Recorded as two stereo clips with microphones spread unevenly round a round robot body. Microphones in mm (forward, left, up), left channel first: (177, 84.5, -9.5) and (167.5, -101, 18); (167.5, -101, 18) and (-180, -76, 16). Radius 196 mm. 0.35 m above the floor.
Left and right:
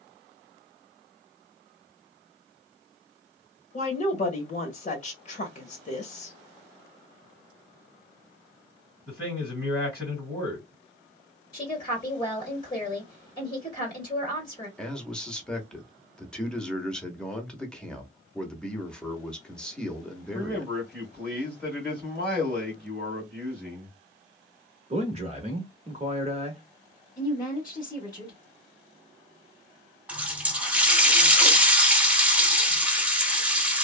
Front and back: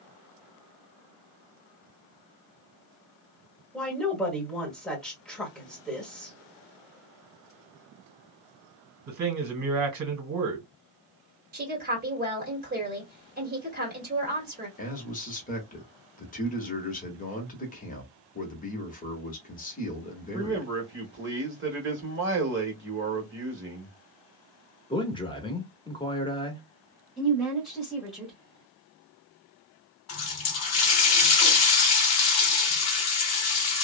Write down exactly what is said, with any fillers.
Why, nobody wants such truck as this. The thing is a mere accident of word. She could copy well and clearly, and he could come into her aunt's room. As was suspected, the two deserters had gone to the camp where the beaver fur was concealed and buried. Remember, if you please, that it is my leg you are abusing. Going driving? Inquired I. Can you manage to see Richard?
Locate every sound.
3.7 s a woman speaking: 85° left, 1.1 m
9.1 s a man speaking: 160° left, 1.9 m
11.5 s a woman speaking: 130° left, 1.7 m
14.8 s a man speaking: 25° left, 0.8 m
20.3 s a man speaking: 155° left, 1.1 m
24.9 s a man speaking: 65° right, 0.9 m
27.2 s a woman speaking: 85° left, 0.9 m
30.1 s a running tap: straight ahead, 0.9 m